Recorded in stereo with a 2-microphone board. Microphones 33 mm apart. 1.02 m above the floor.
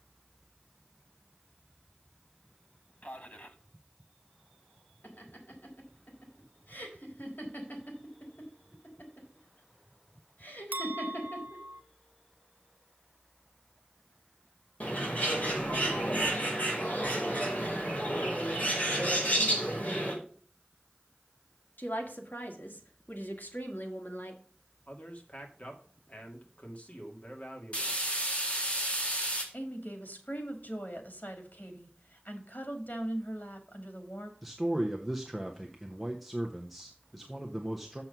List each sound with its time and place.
3.0 s a man speaking: 50° left (ahead or behind), 1.6 m
5.0 s laughter: 80° left, 4 m
10.7 s a clink: 70° right (ahead or behind), 1.0 m
14.8 s a bird: 55° left (ahead or behind), 5 m
21.8 s a woman speaking: 80° left, 2 m
24.9 s a man speaking: 50° left (ahead or behind), 2 m
27.7 s frying: 40° left (ahead or behind), 2.5 m
29.5 s a woman speaking: 70° left (ahead or behind), 2.5 m
34.4 s a man speaking: centre (ahead or behind), 1.0 m